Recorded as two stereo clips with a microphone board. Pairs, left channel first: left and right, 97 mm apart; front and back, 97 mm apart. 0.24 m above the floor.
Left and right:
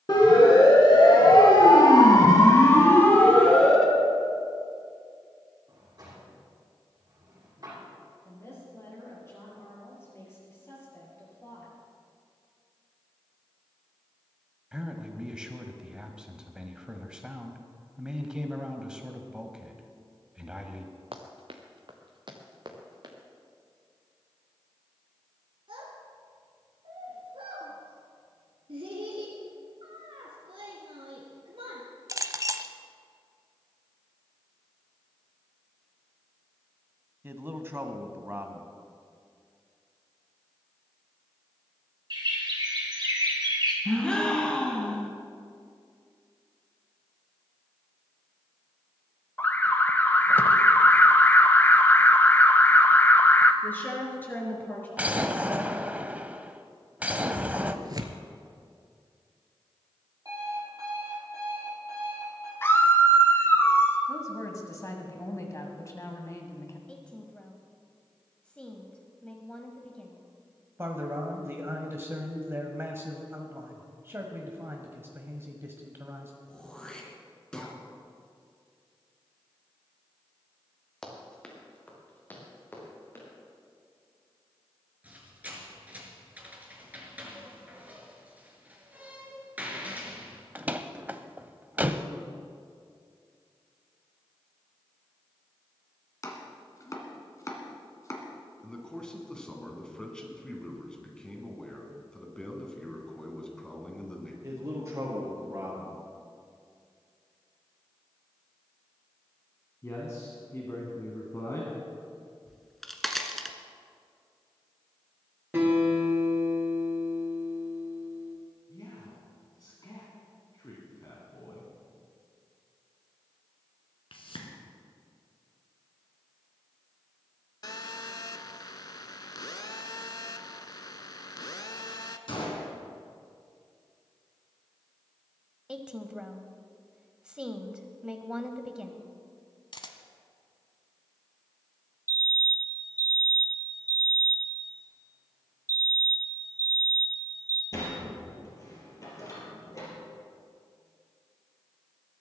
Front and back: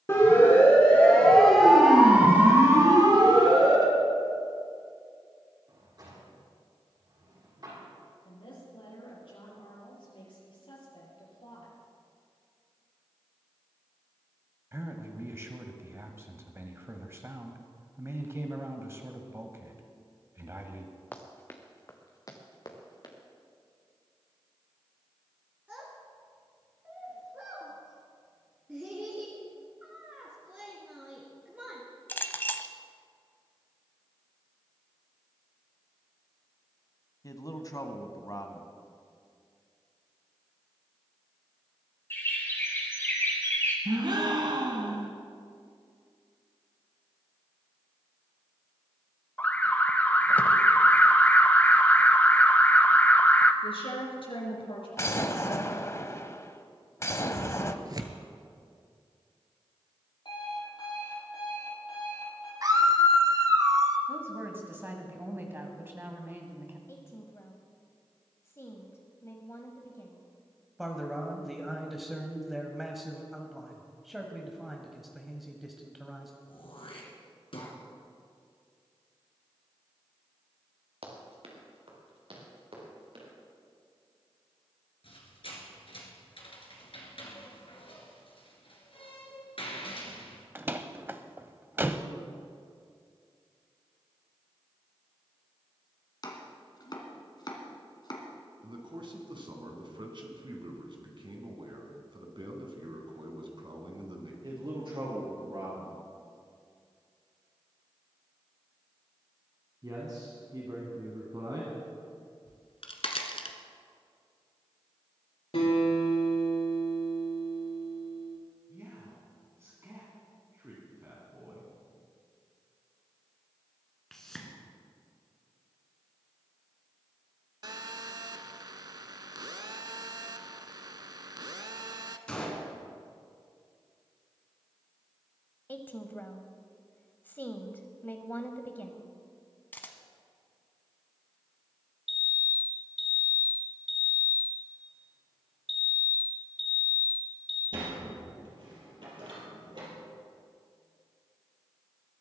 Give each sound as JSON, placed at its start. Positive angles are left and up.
{"t": 0.1, "sound": "a siren", "azimuth_deg": 55, "distance_m": 3.5}
{"t": 5.7, "sound": "a drawer", "azimuth_deg": -140, "distance_m": 7.0}
{"t": 8.2, "sound": "a woman speaking", "azimuth_deg": 30, "distance_m": 5.5}
{"t": 14.7, "sound": "a man speaking", "azimuth_deg": -160, "distance_m": 1.2}
{"t": 21.1, "sound": "running footsteps", "azimuth_deg": -75, "distance_m": 1.5}
{"t": 25.7, "sound": "a child speaking", "azimuth_deg": -110, "distance_m": 2.0}
{"t": 32.1, "sound": "a clink", "azimuth_deg": -60, "distance_m": 0.6}
{"t": 37.2, "sound": "a man speaking", "azimuth_deg": -35, "distance_m": 1.3}
{"t": 42.1, "sound": "a bird", "azimuth_deg": -60, "distance_m": 3.0}
{"t": 43.9, "sound": "a gasp", "azimuth_deg": 165, "distance_m": 1.4}
{"t": 49.4, "sound": "an alarm", "azimuth_deg": 50, "distance_m": 0.8}
{"t": 53.6, "sound": "a woman speaking", "azimuth_deg": 20, "distance_m": 3.5}
{"t": 55.0, "sound": "an explosion", "azimuth_deg": -30, "distance_m": 0.7}
{"t": 57.9, "sound": "tearing paper", "azimuth_deg": -135, "distance_m": 1.1}
{"t": 60.2, "sound": "an alarm clock", "azimuth_deg": -35, "distance_m": 5.0}
{"t": 62.6, "sound": "a scream", "azimuth_deg": 145, "distance_m": 1.7}
{"t": 64.1, "sound": "a woman speaking", "azimuth_deg": 125, "distance_m": 1.8}
{"t": 66.9, "sound": "a woman speaking", "azimuth_deg": 25, "distance_m": 1.1}
{"t": 70.8, "sound": "a man speaking", "azimuth_deg": -95, "distance_m": 1.3}
{"t": 76.5, "sound": "throat clearing", "azimuth_deg": 10, "distance_m": 2.5}
{"t": 81.0, "sound": "running footsteps", "azimuth_deg": 175, "distance_m": 3.5}
{"t": 85.0, "sound": "a squeak", "azimuth_deg": -15, "distance_m": 2.5}
{"t": 90.5, "sound": "a door slam", "azimuth_deg": -140, "distance_m": 0.7}
{"t": 96.2, "sound": "chopping", "azimuth_deg": 40, "distance_m": 1.9}
{"t": 98.6, "sound": "a man speaking", "azimuth_deg": 170, "distance_m": 2.5}
{"t": 104.4, "sound": "a man speaking", "azimuth_deg": -145, "distance_m": 5.0}
{"t": 109.8, "sound": "a man speaking", "azimuth_deg": 145, "distance_m": 1.9}
{"t": 112.5, "sound": "a crack", "azimuth_deg": 5, "distance_m": 1.3}
{"t": 115.5, "sound": "a guitar", "azimuth_deg": -20, "distance_m": 6.5}
{"t": 118.7, "sound": "a man speaking", "azimuth_deg": 125, "distance_m": 2.5}
{"t": 124.1, "sound": "a whoosh", "azimuth_deg": 85, "distance_m": 2.0}
{"t": 127.6, "sound": "a phone buzzing", "azimuth_deg": 135, "distance_m": 0.6}
{"t": 132.3, "sound": "a gunshot", "azimuth_deg": 80, "distance_m": 2.5}
{"t": 135.7, "sound": "a woman speaking", "azimuth_deg": -25, "distance_m": 1.1}
{"t": 139.7, "sound": "a camera shutter", "azimuth_deg": 70, "distance_m": 1.1}
{"t": 142.1, "sound": "a fire alarm", "azimuth_deg": -90, "distance_m": 2.0}
{"t": 147.7, "sound": "a sliding door", "azimuth_deg": 145, "distance_m": 4.0}